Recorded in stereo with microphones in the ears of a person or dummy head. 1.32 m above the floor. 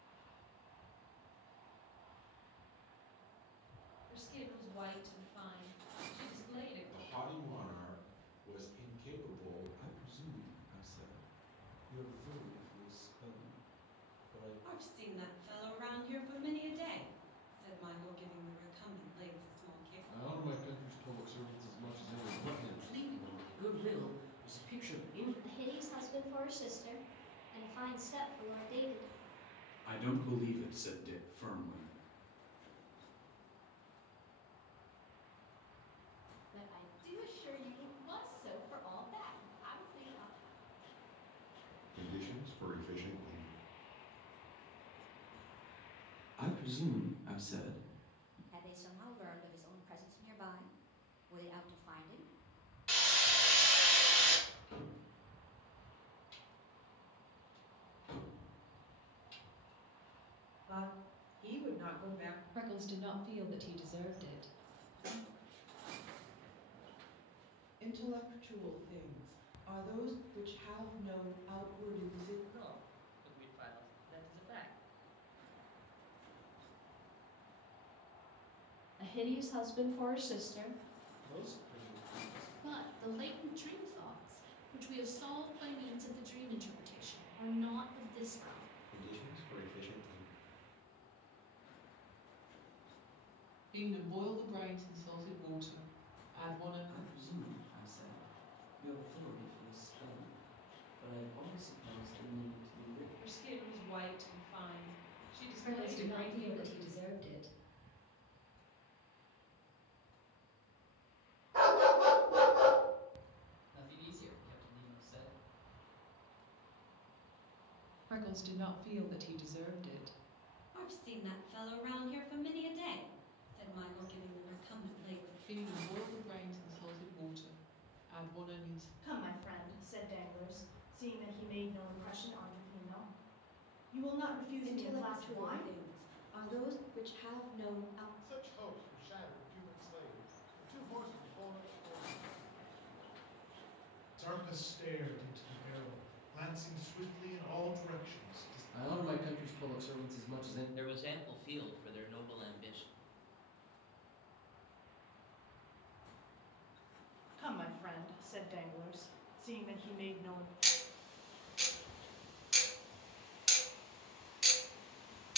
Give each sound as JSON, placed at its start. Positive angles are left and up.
{"t": 4.1, "sound": "a woman speaking", "side_deg": 25, "distance_m": 1.2}
{"t": 6.9, "sound": "a man speaking", "side_deg": 20, "distance_m": 1.0}
{"t": 9.8, "sound": "a man speaking", "side_deg": -40, "distance_m": 1.5}
{"t": 14.6, "sound": "a woman speaking", "side_deg": -30, "distance_m": 1.1}
{"t": 20.1, "sound": "a man speaking", "side_deg": 50, "distance_m": 1.1}
{"t": 22.3, "sound": "a man speaking", "side_deg": -40, "distance_m": 0.9}
{"t": 25.4, "sound": "a woman speaking", "side_deg": -75, "distance_m": 1.0}
{"t": 29.9, "sound": "a man speaking", "side_deg": 65, "distance_m": 1.0}
{"t": 36.5, "sound": "a woman speaking", "side_deg": 40, "distance_m": 0.6}
{"t": 42.0, "sound": "a man speaking", "side_deg": -65, "distance_m": 0.6}
{"t": 46.4, "sound": "a man speaking", "side_deg": 0, "distance_m": 1.2}
{"t": 48.5, "sound": "a woman speaking", "side_deg": -20, "distance_m": 0.6}
{"t": 52.9, "sound": "hammering", "side_deg": 0, "distance_m": 1.1}
{"t": 54.5, "sound": "a cupboard door", "side_deg": 55, "distance_m": 1.0}
{"t": 60.7, "sound": "a woman speaking", "side_deg": -60, "distance_m": 0.8}
{"t": 62.5, "sound": "a woman speaking", "side_deg": -30, "distance_m": 0.6}
{"t": 65.0, "sound": "a snare drum", "side_deg": -40, "distance_m": 0.6}
{"t": 67.8, "sound": "a woman speaking", "side_deg": -35, "distance_m": 1.5}
{"t": 72.5, "sound": "a man speaking", "side_deg": -60, "distance_m": 0.5}
{"t": 79.0, "sound": "a woman speaking", "side_deg": -5, "distance_m": 1.3}
{"t": 81.2, "sound": "a man speaking", "side_deg": -25, "distance_m": 0.7}
{"t": 82.6, "sound": "a woman speaking", "side_deg": -65, "distance_m": 0.9}
{"t": 88.9, "sound": "a man speaking", "side_deg": 40, "distance_m": 1.3}
{"t": 93.7, "sound": "a woman speaking", "side_deg": -30, "distance_m": 1.5}
{"t": 96.9, "sound": "a man speaking", "side_deg": -20, "distance_m": 0.9}
{"t": 103.2, "sound": "a woman speaking", "side_deg": 30, "distance_m": 1.0}
{"t": 105.6, "sound": "a woman speaking", "side_deg": 50, "distance_m": 1.4}
{"t": 111.5, "sound": "a dog barking", "side_deg": -35, "distance_m": 1.4}
{"t": 113.7, "sound": "a man speaking", "side_deg": -25, "distance_m": 1.4}
{"t": 118.1, "sound": "a woman speaking", "side_deg": -90, "distance_m": 0.5}
{"t": 120.7, "sound": "a woman speaking", "side_deg": 30, "distance_m": 0.9}
{"t": 125.5, "sound": "a woman speaking", "side_deg": 0, "distance_m": 0.7}
{"t": 129.0, "sound": "a woman speaking", "side_deg": 30, "distance_m": 0.7}
{"t": 134.7, "sound": "a woman speaking", "side_deg": 45, "distance_m": 0.8}
{"t": 138.2, "sound": "a man speaking", "side_deg": 30, "distance_m": 0.6}
{"t": 144.2, "sound": "a man speaking", "side_deg": 40, "distance_m": 1.3}
{"t": 148.7, "sound": "a man speaking", "side_deg": -65, "distance_m": 1.3}
{"t": 150.8, "sound": "a man speaking", "side_deg": 35, "distance_m": 0.7}
{"t": 157.4, "sound": "a woman speaking", "side_deg": -5, "distance_m": 0.6}
{"t": 160.6, "sound": "ticking", "side_deg": -5, "distance_m": 0.7}